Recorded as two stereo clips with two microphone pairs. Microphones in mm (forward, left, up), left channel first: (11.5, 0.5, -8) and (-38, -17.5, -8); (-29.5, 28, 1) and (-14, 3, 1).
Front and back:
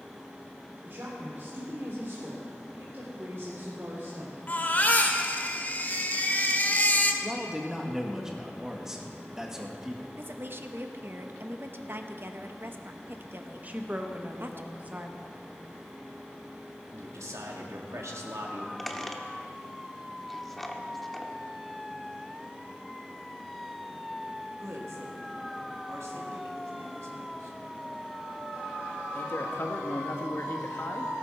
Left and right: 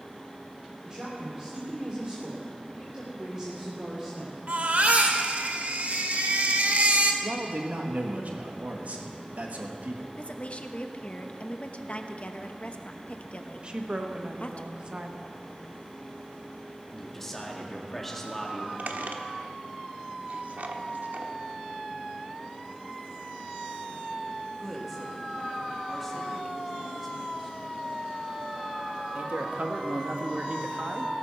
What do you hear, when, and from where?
0.8 s a woman speaking: 120° right, 2.5 m
4.5 s a baby crying: 30° right, 1.2 m
7.2 s a man speaking: 80° right, 1.6 m
10.2 s a woman speaking: 165° left, 0.9 m
13.6 s a woman speaking: 110° right, 1.2 m
16.9 s a man speaking: 155° right, 2.0 m
18.8 s a squeak: 65° right, 1.0 m
24.6 s a woman speaking: 150° right, 1.7 m
29.1 s a man speaking: 20° right, 1.1 m